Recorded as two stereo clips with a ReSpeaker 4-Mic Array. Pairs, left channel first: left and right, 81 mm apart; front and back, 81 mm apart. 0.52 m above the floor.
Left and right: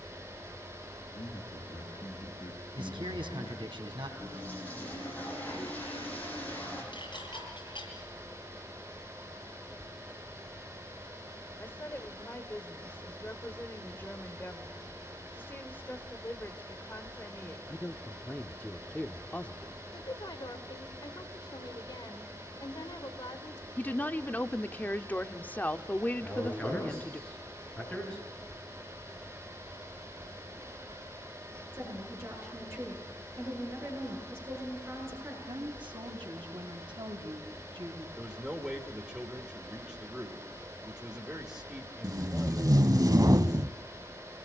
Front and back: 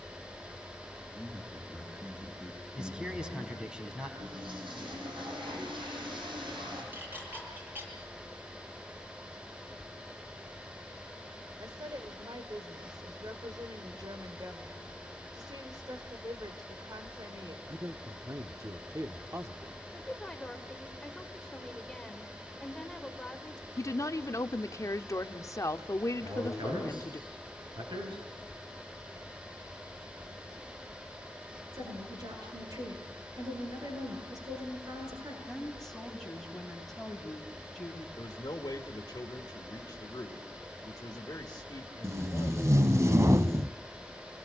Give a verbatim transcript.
Mysterious contradictions not... I said it was my business as representing the German government to see the stuff delivered to the consignee. I don't complain that you are clearly positive. Goodbye, Dorothy. I hope that you'll meet again, and then I will gladly... He did not even open the carriage door himself, but waited for the footman to do... Suddenly he dropped from the tree, and in another moment was holding Franz hurt. Young soldiers, when I tell you, Judy... There was no way for the children to reach the roof, which was a very steep and long way.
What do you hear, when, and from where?
1.1 s a man speaking: 105° left, 6 m
2.8 s a man speaking: 100° right, 3.5 m
4.2 s a toilet flushing: 160° left, 7 m
6.9 s dishes clattering: 110° left, 7.5 m
11.6 s a woman speaking: 155° left, 1.8 m
17.7 s a man speaking: 155° left, 0.9 m
19.9 s a woman speaking: 80° left, 1.8 m
23.8 s a woman speaking: 30° left, 0.9 m
26.2 s a man speaking: 170° left, 8 m
31.7 s a woman speaking: 150° right, 9 m
35.5 s a woman speaking: 85° right, 4 m
38.2 s a man speaking: 20° right, 2.0 m
42.0 s tape being pulled: 130° right, 0.8 m